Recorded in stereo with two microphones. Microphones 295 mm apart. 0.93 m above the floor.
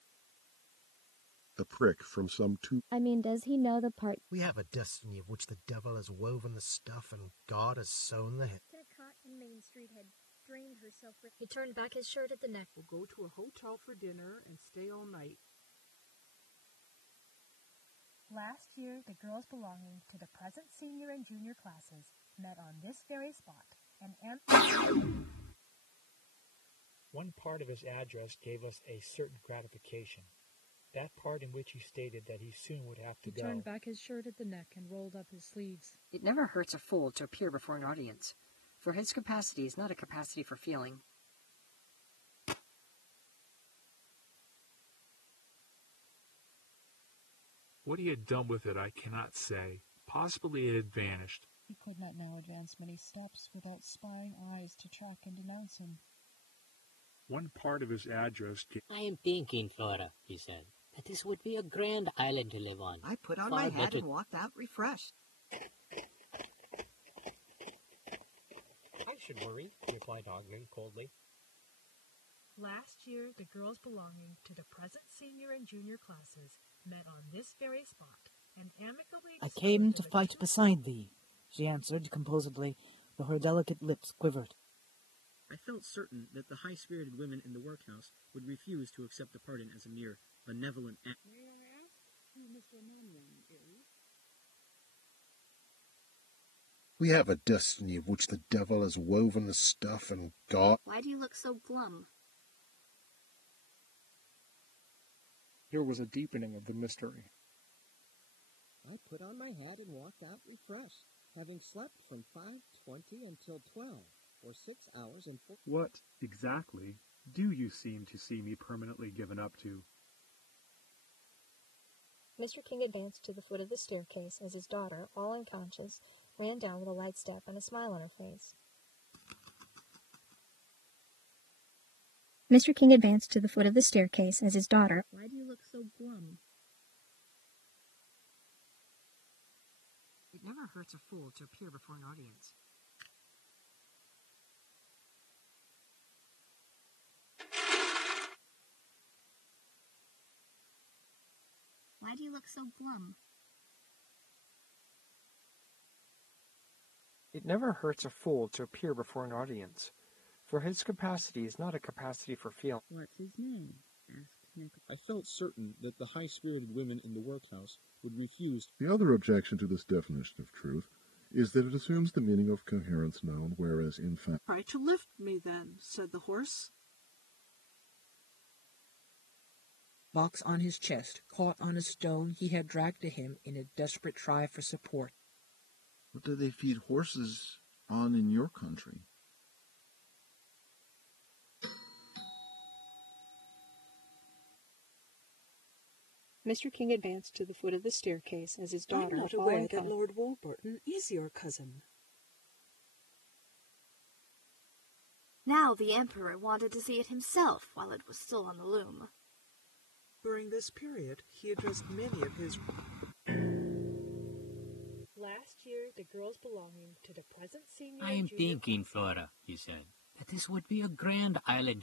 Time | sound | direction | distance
1.6 | a man speaking | 55° right (ahead or behind) | ?
2.9 | a woman speaking | 15° right (ahead or behind) | ?
4.3 | a man speaking | 75° right (ahead or behind) | ?
8.7 | a woman speaking | 10° left (ahead or behind) | ?
11.4 | a woman speaking | 45° right (ahead or behind) | ?
12.8 | a woman speaking | 85° left | ?
18.3 | a woman speaking | 10° right (ahead or behind) | ?
24.5 | a whoosh | 70° left (ahead or behind) | ?
27.1 | a man speaking | 25° left (ahead or behind) | ?
33.2 | a woman speaking | 5° left (ahead or behind) | ?
36.1 | a man speaking | 60° left (ahead or behind) | ?
42.5 | a gunshot | 75° left (ahead or behind) | ?
47.9 | a man speaking | 70° right (ahead or behind) | ?
51.7 | a woman speaking | 20° left (ahead or behind) | ?
57.3 | a man speaking | 45° left (ahead or behind) | ?
58.9 | a man speaking | 20° left (ahead or behind) | ?
63.0 | a man speaking | 60° right (ahead or behind) | ?
65.5 | running footsteps | 25° right (ahead or behind) | ?
69.1 | a man speaking | 25° right (ahead or behind) | ?
72.6 | a woman speaking | 60° left (ahead or behind) | ?
79.4 | a man speaking | 20° right (ahead or behind) | ?
85.5 | a man speaking | 45° right (ahead or behind) | ?
91.2 | a woman speaking | 40° left (ahead or behind) | ?
97.0 | a man speaking | 35° left (ahead or behind) | ?
100.9 | a woman speaking | 55° right (ahead or behind) | ?
105.7 | a man speaking | 30° right (ahead or behind) | ?
108.8 | a man speaking | 20° right (ahead or behind) | ?
115.7 | a man speaking | 55° left (ahead or behind) | ?
122.4 | a woman speaking | 15° left (ahead or behind) | ?
129.1 | a bird | 50° right (ahead or behind) | ?
132.5 | a woman speaking | 35° right (ahead or behind) | ?
135.1 | a woman speaking | 40° right (ahead or behind) | ?
140.3 | a man speaking | 65° right (ahead or behind) | ?
143.0 | a finger snap | 50° left (ahead or behind) | ?
147.4 | crushing | centre (ahead or behind) | ?
152.0 | a woman speaking | 45° right (ahead or behind) | ?
157.3 | a man speaking | 5° left (ahead or behind) | ?
162.9 | a woman speaking | 45° left (ahead or behind) | ?
164.9 | a man speaking | 20° left (ahead or behind) | ?
168.8 | a man speaking | 45° right (ahead or behind) | ?
174.5 | a woman speaking | 65° right (ahead or behind) | ?
180.1 | a woman speaking | 35° left (ahead or behind) | ?
186.1 | a man speaking | 50° left (ahead or behind) | ?
191.6 | a doorbell | 60° right (ahead or behind) | ?
196.4 | a woman speaking | 25° right (ahead or behind) | ?
198.9 | a woman speaking | 30° left (ahead or behind) | ?
205.5 | a woman speaking | 80° right | ?
210.2 | a woman speaking | 45° left (ahead or behind) | ?
211.6 | footsteps | 75° right (ahead or behind) | ?
213.3 | a piano | 45° right (ahead or behind) | ?
215.2 | a woman speaking | 25° right (ahead or behind) | ?
218.0 | a man speaking | 75° left (ahead or behind) | ?